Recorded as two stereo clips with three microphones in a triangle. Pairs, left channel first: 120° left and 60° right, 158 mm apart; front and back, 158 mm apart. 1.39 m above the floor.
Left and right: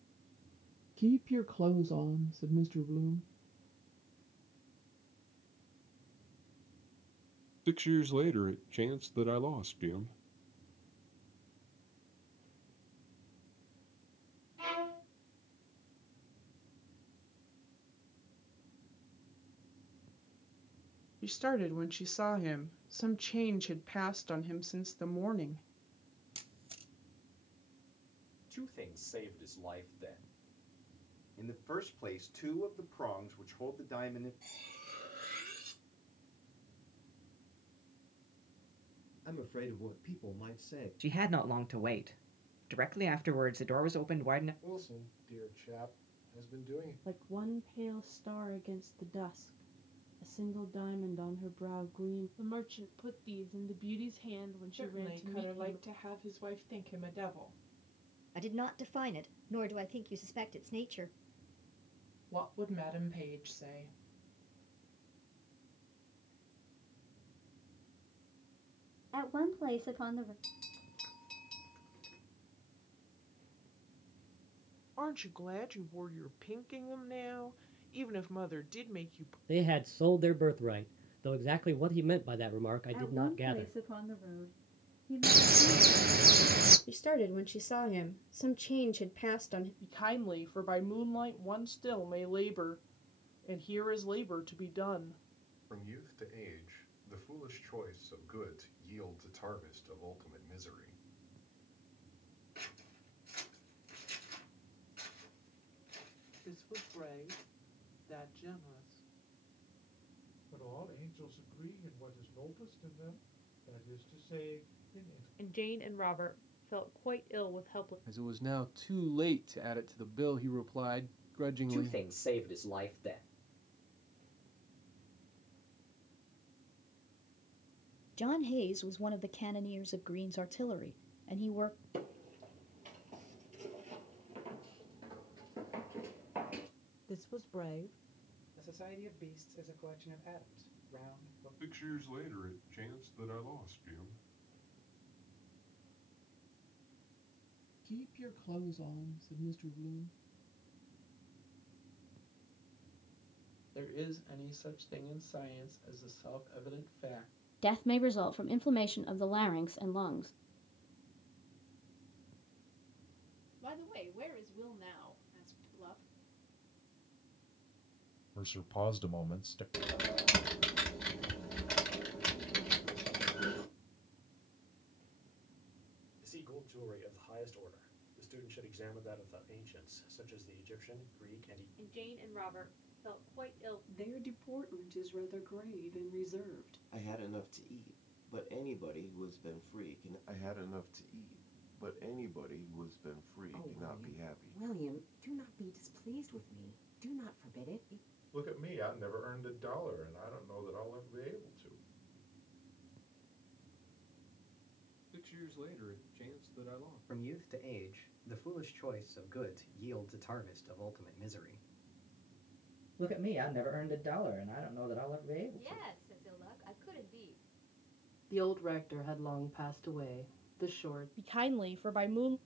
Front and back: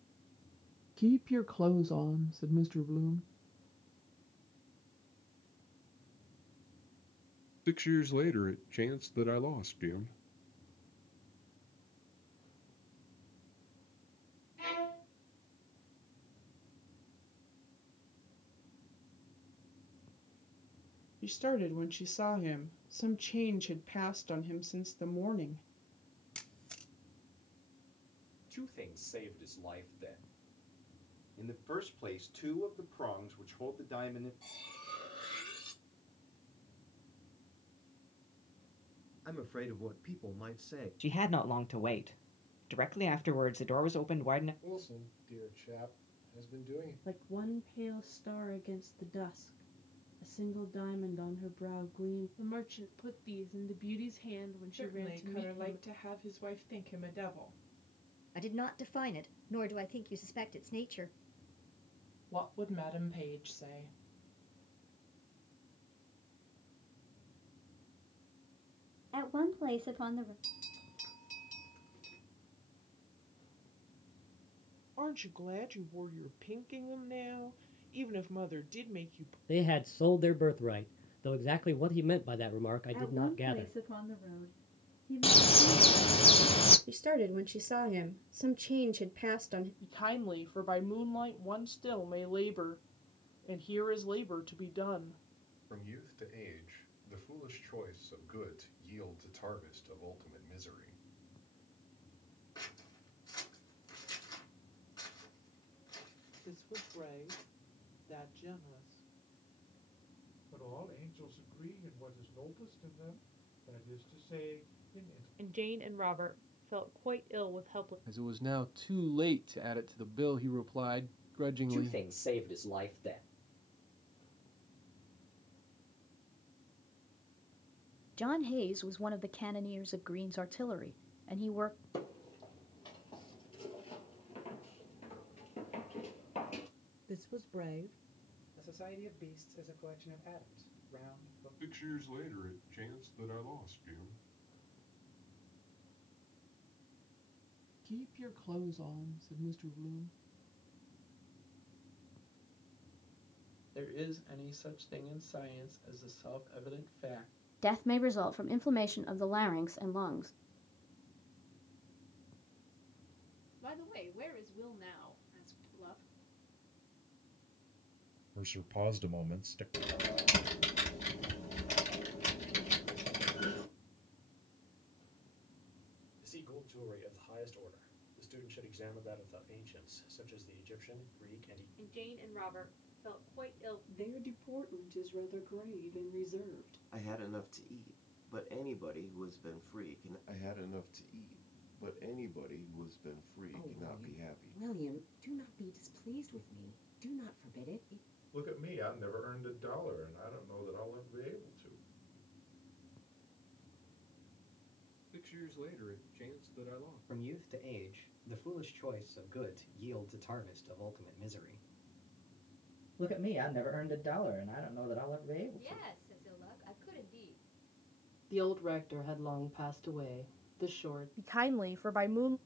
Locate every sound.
1.0 s a woman speaking: 95° right, 0.5 m
7.7 s a man speaking: 10° right, 0.6 m
14.6 s a violin: 5° left, 3 m
21.2 s a woman speaking: 35° left, 1.2 m
26.4 s a camera shutter: 80° right, 0.7 m
28.5 s a man speaking: 10° left, 4 m
31.4 s a man speaking: 50° left, 2 m
34.4 s cutlery clinking: 55° right, 2.0 m
39.2 s a man speaking: 85° left, 1.6 m
41.0 s a man speaking: 45° right, 0.8 m
44.6 s a man speaking: 10° left, 3.5 m
47.0 s a woman speaking: 10° right, 1.0 m
52.4 s a woman speaking: straight ahead, 1.6 m
54.8 s a woman speaking: 10° right, 2.5 m
58.4 s a woman speaking: 25° right, 1.0 m
62.3 s a woman speaking: 50° right, 2.5 m
69.1 s a woman speaking: 120° right, 1.3 m
70.4 s a bell: 35° left, 2.5 m
75.0 s a woman speaking: 145° right, 0.8 m
79.5 s a man speaking: 30° right, 0.5 m
82.9 s a woman speaking: 15° left, 3.5 m
85.2 s a bird: 55° right, 0.7 m
86.9 s a woman speaking: 155° left, 0.6 m
89.8 s a woman speaking: 60° left, 1.1 m
95.7 s a man speaking: 10° left, 3.5 m
102.5 s scissors: 65° right, 3 m
106.4 s a woman speaking: 40° left, 3 m
110.5 s a man speaking: 60° left, 2.5 m
115.4 s a woman speaking: 145° left, 0.5 m
118.1 s a man speaking: 120° right, 0.6 m
121.7 s a man speaking: 35° left, 2.5 m
128.2 s a woman speaking: 80° left, 0.6 m
131.9 s footsteps: 65° right, 2.5 m; by 136.7 s 20° left, 2 m
137.1 s a woman speaking: 175° right, 0.6 m
138.6 s a man speaking: 20° right, 2.5 m
141.6 s a man speaking: 15° left, 4 m
147.8 s a woman speaking: 95° left, 1.1 m
153.8 s a woman speaking: 55° left, 3 m
157.6 s a woman speaking: 70° left, 0.7 m
163.6 s a woman speaking: 15° right, 2.5 m
168.3 s a man speaking: 175° left, 0.7 m
169.7 s typing on a keyboard: 35° left, 2.5 m
176.2 s a man speaking: 15° left, 4 m
181.8 s a woman speaking: 25° right, 2.5 m
183.9 s a woman speaking: 30° left, 3 m
186.9 s a man speaking: 70° left, 2.5 m
190.3 s a man speaking: 15° left, 1.7 m
193.5 s a woman speaking: 15° left, 2 m
198.3 s a man speaking: 25° left, 3.5 m
205.1 s a man speaking: straight ahead, 2.5 m
207.1 s a man speaking: 45° left, 2 m
213.0 s a man speaking: 35° right, 2 m
215.6 s a woman speaking: 20° left, 3 m
218.3 s a woman speaking: 45° left, 3 m
221.2 s a woman speaking: 105° right, 0.6 m